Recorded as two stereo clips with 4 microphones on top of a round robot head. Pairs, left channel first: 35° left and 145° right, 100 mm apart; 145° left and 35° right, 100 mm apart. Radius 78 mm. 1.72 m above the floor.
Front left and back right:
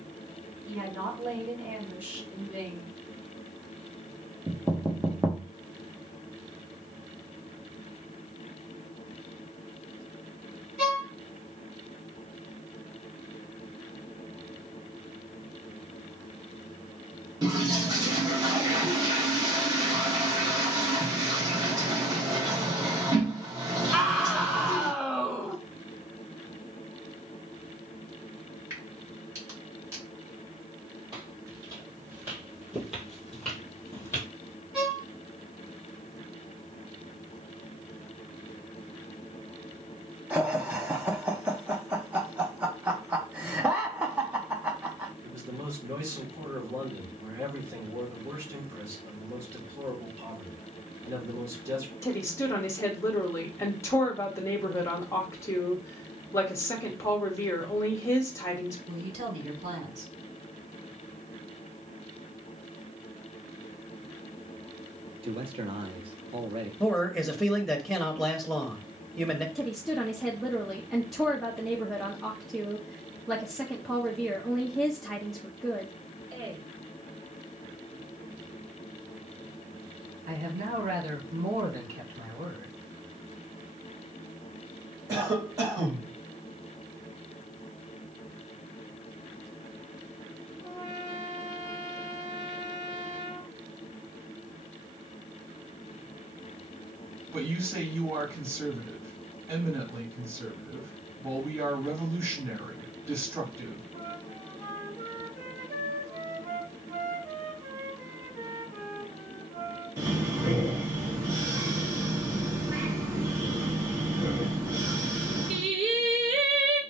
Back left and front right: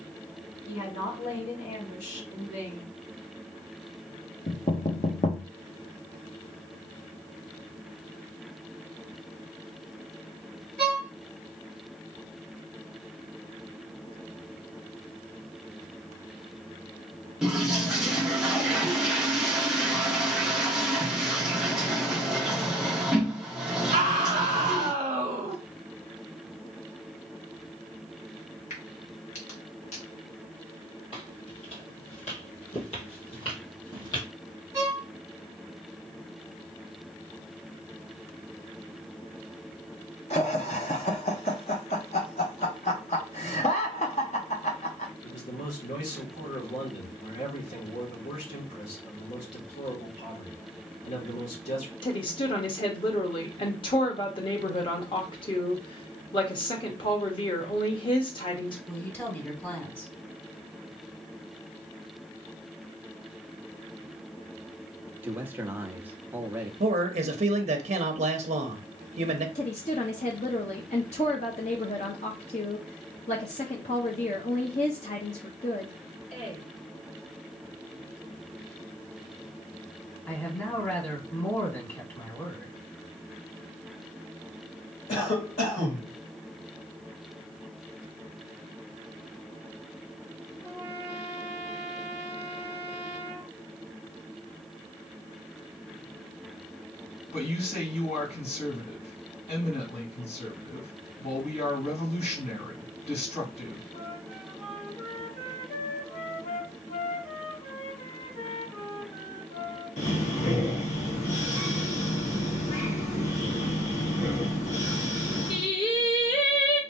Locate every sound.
0.7 s a woman speaking: 140° left, 2.5 m
4.5 s knocking: 140° left, 0.6 m
10.8 s a violin: 135° right, 1.2 m
17.4 s a toilet flushing: 115° right, 0.7 m
23.9 s a scream: 55° right, 0.9 m
28.7 s a crack: 150° left, 1.8 m
31.1 s footsteps: 175° left, 2.5 m; by 34.3 s 95° left, 2.5 m
34.7 s a violin: 65° right, 0.7 m
40.3 s laughter: 145° left, 0.7 m
45.2 s a man speaking: 155° left, 2.5 m
52.0 s a woman speaking: 100° left, 1.2 m
58.9 s a woman speaking: 145° right, 1.9 m
65.2 s a man speaking: 110° right, 0.8 m
66.8 s a man speaking: 55° right, 0.7 m
69.5 s a woman speaking: 125° left, 0.6 m
76.3 s a woman speaking: 175° left, 2.5 m
80.3 s a man speaking: 145° right, 1.9 m
85.1 s a cough: 155° left, 3.5 m
90.6 s a trumpet: 50° left, 1.3 m
97.3 s a man speaking: 155° left, 3.5 m
103.9 s a flute: 155° left, 3.5 m
110.0 s breathing: 155° left, 1.3 m
115.5 s singing: 175° right, 0.8 m